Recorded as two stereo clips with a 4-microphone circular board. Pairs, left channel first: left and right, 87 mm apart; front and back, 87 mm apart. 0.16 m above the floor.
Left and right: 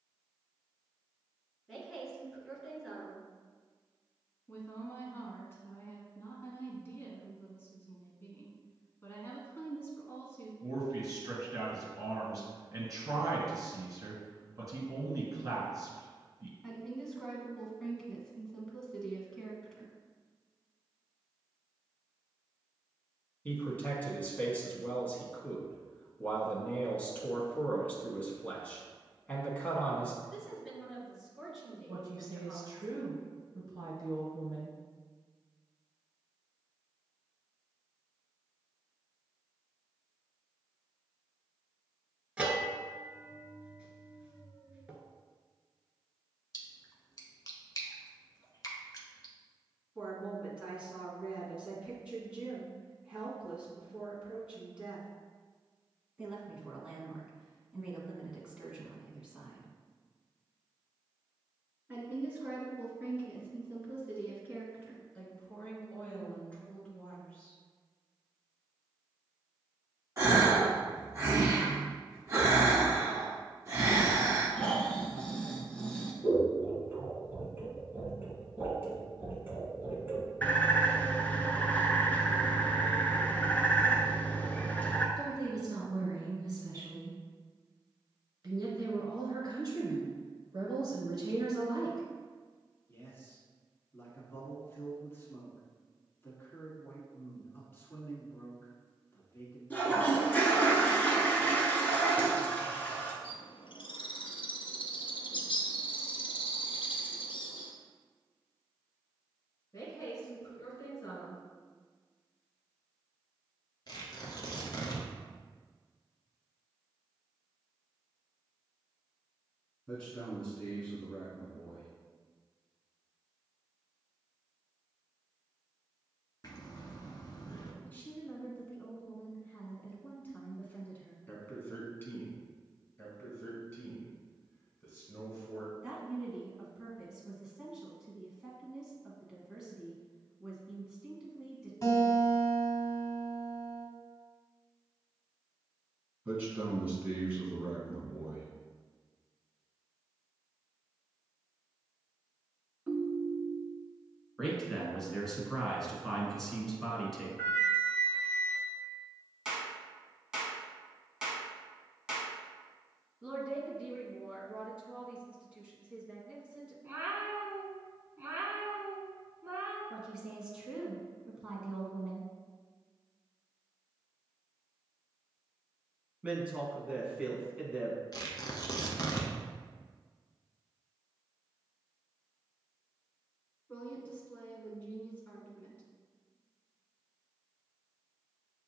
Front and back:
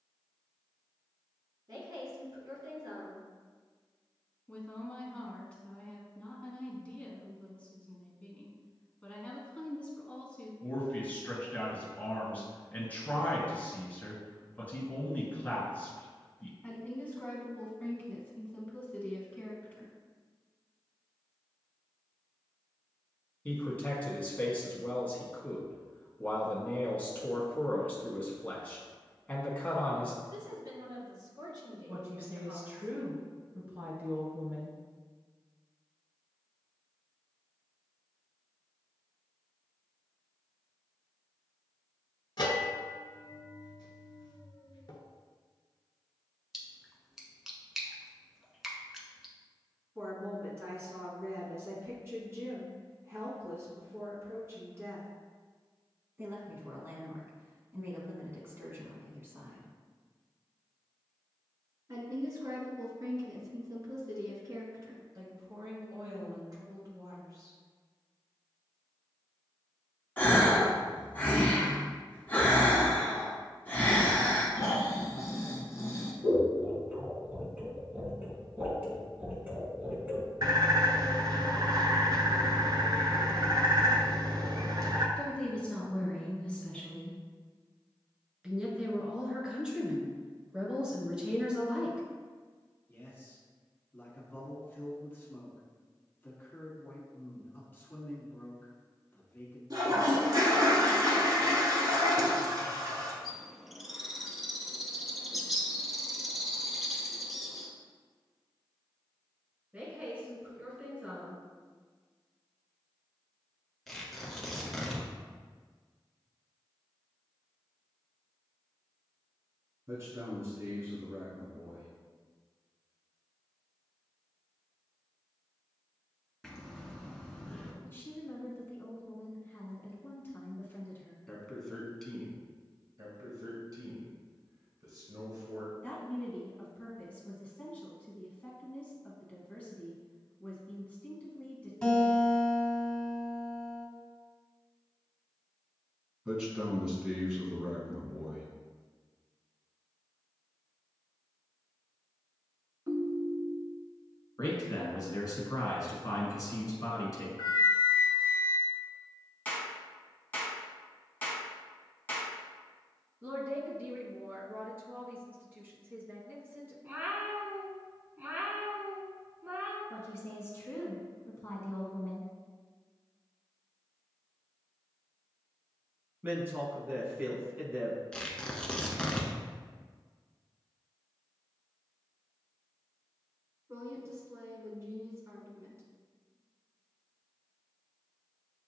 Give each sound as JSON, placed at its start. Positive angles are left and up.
{"t": 1.7, "sound": "a woman speaking", "azimuth_deg": -175, "distance_m": 2.0}
{"t": 4.5, "sound": "a woman speaking", "azimuth_deg": 60, "distance_m": 1.2}
{"t": 10.6, "sound": "a man speaking", "azimuth_deg": -65, "distance_m": 1.6}
{"t": 16.6, "sound": "a woman speaking", "azimuth_deg": 15, "distance_m": 1.0}
{"t": 23.4, "sound": "a man speaking", "azimuth_deg": 45, "distance_m": 1.2}
{"t": 30.3, "sound": "a woman speaking", "azimuth_deg": 180, "distance_m": 2.0}
{"t": 31.9, "sound": "a woman speaking", "azimuth_deg": -115, "distance_m": 1.7}
{"t": 42.4, "sound": "a bell", "azimuth_deg": -15, "distance_m": 0.7}
{"t": 46.5, "sound": "a splash", "azimuth_deg": 95, "distance_m": 0.8}
{"t": 50.0, "sound": "a woman speaking", "azimuth_deg": -160, "distance_m": 1.8}
{"t": 56.2, "sound": "a woman speaking", "azimuth_deg": -155, "distance_m": 1.5}
{"t": 61.9, "sound": "a woman speaking", "azimuth_deg": -155, "distance_m": 1.9}
{"t": 65.2, "sound": "a woman speaking", "azimuth_deg": 160, "distance_m": 1.9}
{"t": 70.2, "sound": "a gasp", "azimuth_deg": -60, "distance_m": 1.9}
{"t": 74.6, "sound": "snoring", "azimuth_deg": 15, "distance_m": 0.8}
{"t": 76.2, "sound": "scissors", "azimuth_deg": -130, "distance_m": 1.5}
{"t": 80.4, "sound": "a bird", "azimuth_deg": 155, "distance_m": 0.6}
{"t": 85.2, "sound": "a woman speaking", "azimuth_deg": -75, "distance_m": 1.5}
{"t": 88.4, "sound": "a woman speaking", "azimuth_deg": -105, "distance_m": 1.6}
{"t": 92.9, "sound": "a man speaking", "azimuth_deg": 50, "distance_m": 1.4}
{"t": 99.7, "sound": "a toilet flushing", "azimuth_deg": 155, "distance_m": 0.9}
{"t": 103.2, "sound": "a bird", "azimuth_deg": 90, "distance_m": 0.6}
{"t": 109.7, "sound": "a woman speaking", "azimuth_deg": 110, "distance_m": 1.4}
{"t": 113.9, "sound": "tearing paper", "azimuth_deg": 85, "distance_m": 1.4}
{"t": 119.9, "sound": "a man speaking", "azimuth_deg": 160, "distance_m": 1.3}
{"t": 126.4, "sound": "breathing", "azimuth_deg": 80, "distance_m": 1.0}
{"t": 127.8, "sound": "a woman speaking", "azimuth_deg": 40, "distance_m": 1.2}
{"t": 131.3, "sound": "a man speaking", "azimuth_deg": 75, "distance_m": 1.1}
{"t": 133.0, "sound": "a man speaking", "azimuth_deg": 165, "distance_m": 2.0}
{"t": 135.8, "sound": "a woman speaking", "azimuth_deg": -30, "distance_m": 1.3}
{"t": 141.8, "sound": "a guitar", "azimuth_deg": 70, "distance_m": 2.0}
{"t": 146.2, "sound": "a man speaking", "azimuth_deg": -115, "distance_m": 1.4}
{"t": 152.9, "sound": "a ringtone", "azimuth_deg": -150, "distance_m": 0.7}
{"t": 154.4, "sound": "a man speaking", "azimuth_deg": 5, "distance_m": 1.5}
{"t": 157.4, "sound": "a flute", "azimuth_deg": 25, "distance_m": 0.7}
{"t": 159.4, "sound": "a clap", "azimuth_deg": -25, "distance_m": 1.4}
{"t": 163.2, "sound": "a woman speaking", "azimuth_deg": -150, "distance_m": 1.6}
{"t": 166.8, "sound": "a cat meowing", "azimuth_deg": -130, "distance_m": 0.8}
{"t": 169.9, "sound": "a woman speaking", "azimuth_deg": -20, "distance_m": 1.2}
{"t": 176.2, "sound": "a man speaking", "azimuth_deg": -145, "distance_m": 1.1}
{"t": 178.1, "sound": "tearing paper", "azimuth_deg": 75, "distance_m": 0.7}
{"t": 183.7, "sound": "a woman speaking", "azimuth_deg": 150, "distance_m": 1.6}